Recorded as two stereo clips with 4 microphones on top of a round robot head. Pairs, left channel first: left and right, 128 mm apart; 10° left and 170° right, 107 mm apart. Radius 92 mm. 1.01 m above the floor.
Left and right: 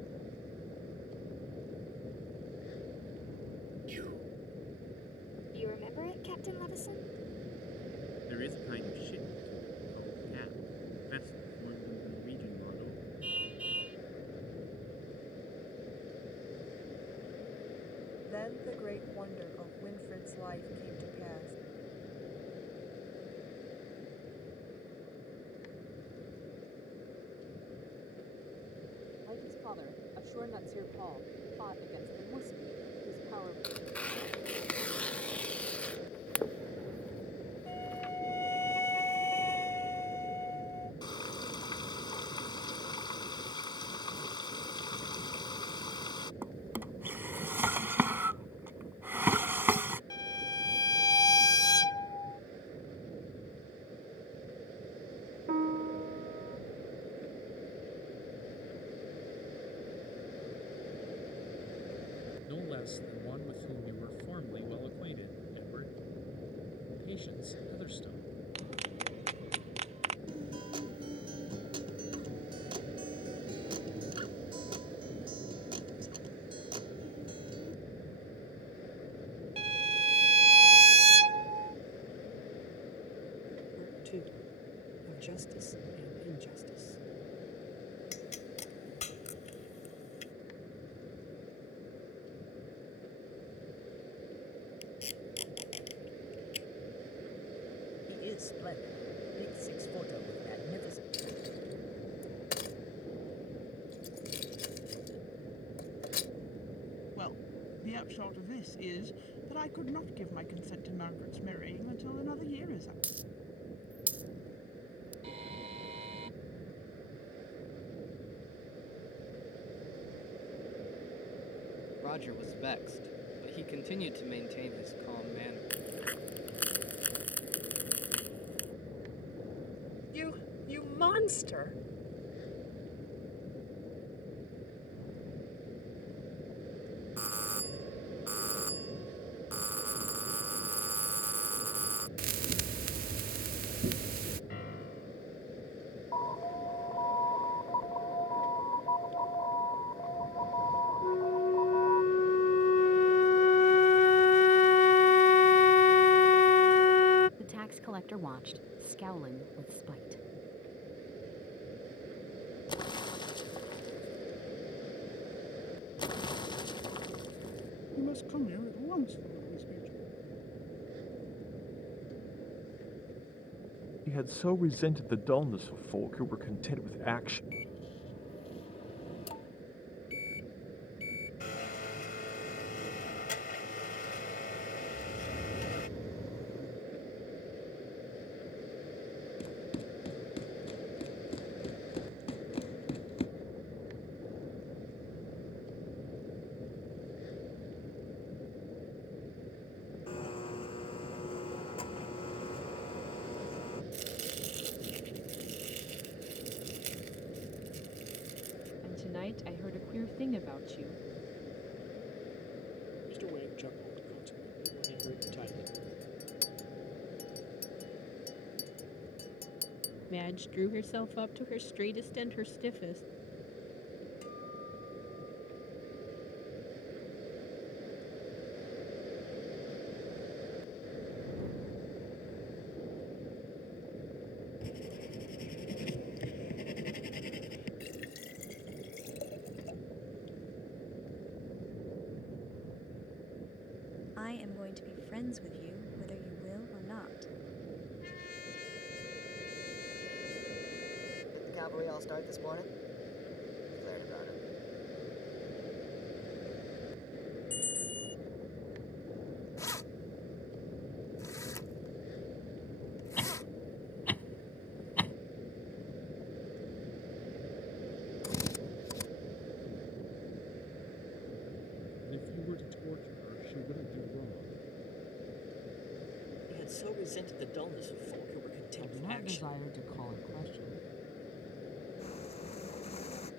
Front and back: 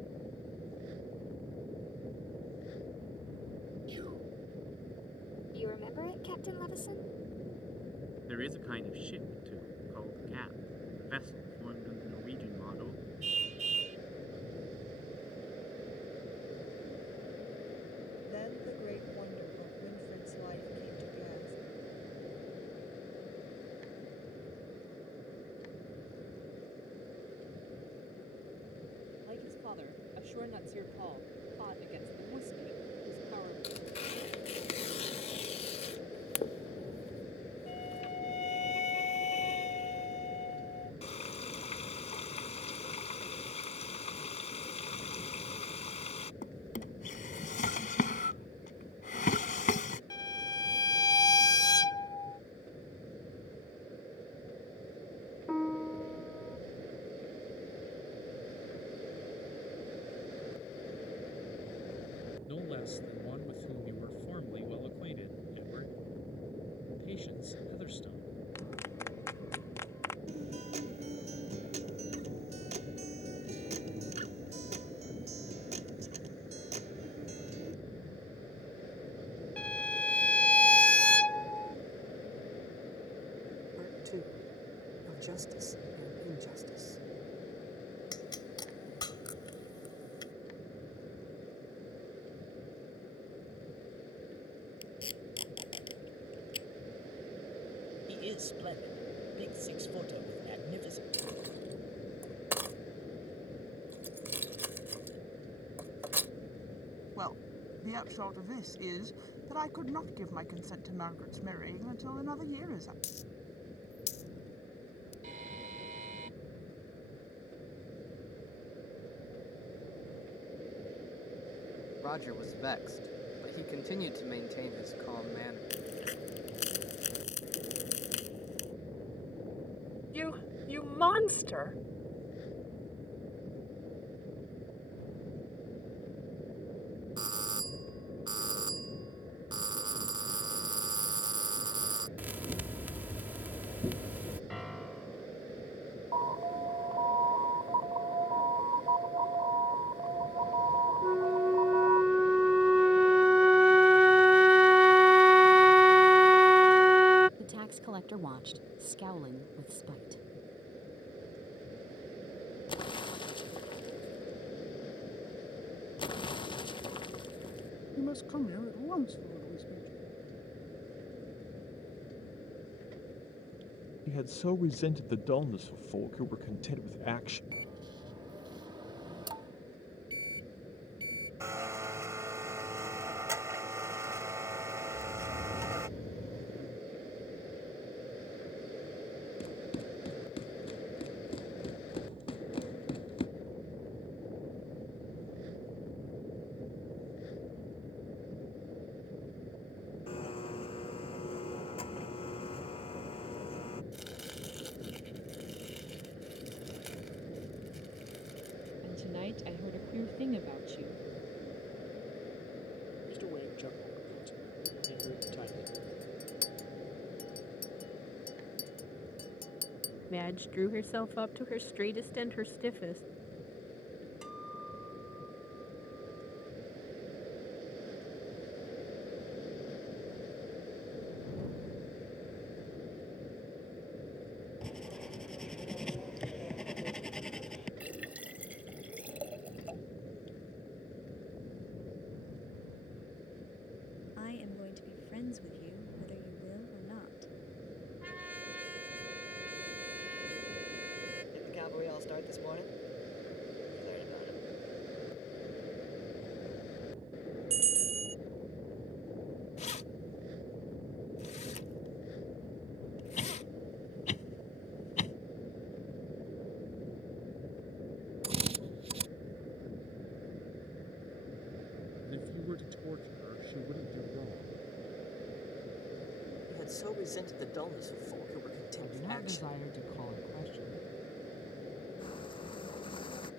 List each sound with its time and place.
3.9 s whispering: 110° right
5.5 s a woman speaking: 50° left
8.3 s a man speaking: 110° left
13.2 s a car horn: 175° right
18.2 s a woman speaking: 15° left
29.2 s a woman speaking: 155° right
33.6 s tearing paper: 10° left
37.7 s a flute: 20° left
41.0 s frying: 35° left
46.4 s a drawer: 15° right
50.1 s a violin: 45° left
55.5 s a piano: 80° right
62.5 s a man speaking: 40° left
68.5 s a clap: 60° right
70.3 s a guitar: 145° right
79.6 s a violin: 65° right
83.8 s a man speaking: 135° left
88.1 s a pop: 60° left
94.8 s tape being pulled: 50° left
98.1 s a man speaking: 165° left
101.1 s a dropped coin: 120° left
107.2 s a woman speaking: 130° left
113.0 s a dropped coin: 15° right
115.2 s a buzzer: 140° right
122.0 s a man speaking: 65° left
125.7 s a crack: 15° left
130.1 s a woman speaking: 85° left
137.2 s a doorbell: 155° right
142.2 s a thud: 90° right
144.5 s a piano: 100° left
146.1 s an alarm: 155° left
151.0 s a flute: 110° left
157.4 s a woman speaking: 165° right
162.7 s an explosion: 40° left
168.0 s a man speaking: 60° left
174.1 s a man speaking: 10° left
177.5 s a microwave: 140° left
181.4 s a blender: 125° left
184.9 s snoring: 25° left
189.4 s running footsteps: 45° left
200.1 s a blender: 45° left
203.9 s chopping: 80° right
208.8 s a woman speaking: straight behind
213.1 s a man speaking: 50° left
214.7 s a clink: 45° left
220.1 s a woman speaking: 80° left
224.2 s a guitar: 105° left
234.6 s writing: 95° left
237.8 s a splash: 115° left
244.2 s a woman speaking: 5° left
248.0 s a trumpet: 115° left
251.3 s a man speaking: 30° left
257.5 s a bell: 170° left
259.6 s keys jangling: 25° left
263.2 s a whoosh: 15° left
268.2 s a drill: 160° left
272.1 s a man speaking: 145° left
276.5 s a man speaking: 65° left
278.8 s a man speaking: 40° left
282.0 s breathing: 50° left